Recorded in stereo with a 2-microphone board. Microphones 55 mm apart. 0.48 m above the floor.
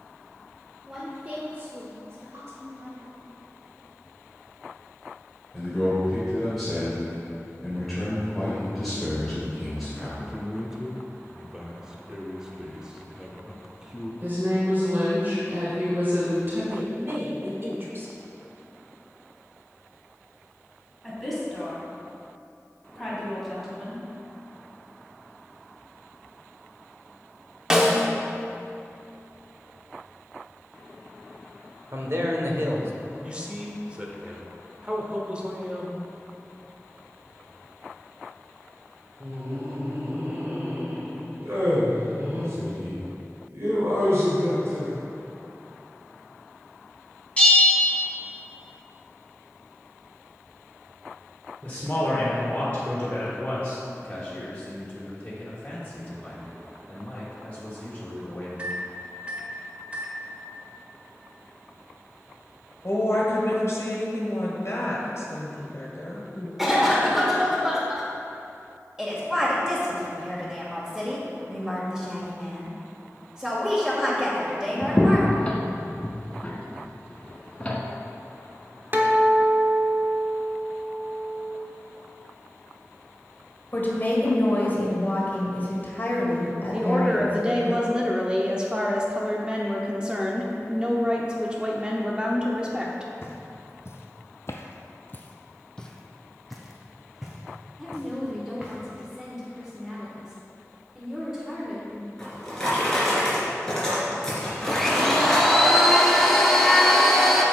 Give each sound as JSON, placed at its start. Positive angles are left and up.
{"t": 0.9, "sound": "a woman speaking", "side_deg": -10, "distance_m": 1.3}
{"t": 5.5, "sound": "a man speaking", "side_deg": 5, "distance_m": 2.5}
{"t": 10.2, "sound": "a man speaking", "side_deg": -10, "distance_m": 0.9}
{"t": 14.2, "sound": "a woman speaking", "side_deg": -40, "distance_m": 1.7}
{"t": 16.7, "sound": "a woman speaking", "side_deg": -45, "distance_m": 1.8}
{"t": 21.0, "sound": "a woman speaking", "side_deg": 5, "distance_m": 3.0}
{"t": 27.7, "sound": "a snare drum", "side_deg": -10, "distance_m": 1.1}
{"t": 31.9, "sound": "a man speaking", "side_deg": -55, "distance_m": 1.1}
{"t": 33.2, "sound": "a man speaking", "side_deg": -20, "distance_m": 1.2}
{"t": 39.2, "sound": "laughter", "side_deg": -45, "distance_m": 2.0}
{"t": 41.4, "sound": "a man speaking", "side_deg": -60, "distance_m": 2.5}
{"t": 47.4, "sound": "a bell", "side_deg": 20, "distance_m": 2.0}
{"t": 51.6, "sound": "a man speaking", "side_deg": 30, "distance_m": 1.5}
{"t": 54.0, "sound": "a man speaking", "side_deg": 20, "distance_m": 1.5}
{"t": 58.6, "sound": "a microwave", "side_deg": -25, "distance_m": 1.2}
{"t": 62.8, "sound": "a woman speaking", "side_deg": 55, "distance_m": 1.6}
{"t": 66.6, "sound": "a cough", "side_deg": -5, "distance_m": 1.5}
{"t": 69.0, "sound": "a woman speaking", "side_deg": -10, "distance_m": 2.0}
{"t": 74.8, "sound": "a crack", "side_deg": 25, "distance_m": 1.2}
{"t": 78.9, "sound": "a guitar", "side_deg": -40, "distance_m": 0.9}
{"t": 83.7, "sound": "a woman speaking", "side_deg": 35, "distance_m": 1.7}
{"t": 86.7, "sound": "a woman speaking", "side_deg": -15, "distance_m": 0.7}
{"t": 93.2, "sound": "footsteps", "side_deg": 45, "distance_m": 1.2}
{"t": 97.8, "sound": "a woman speaking", "side_deg": -5, "distance_m": 1.3}
{"t": 102.2, "sound": "a drawer", "side_deg": 10, "distance_m": 2.5}
{"t": 104.7, "sound": "a blender", "side_deg": 5, "distance_m": 1.2}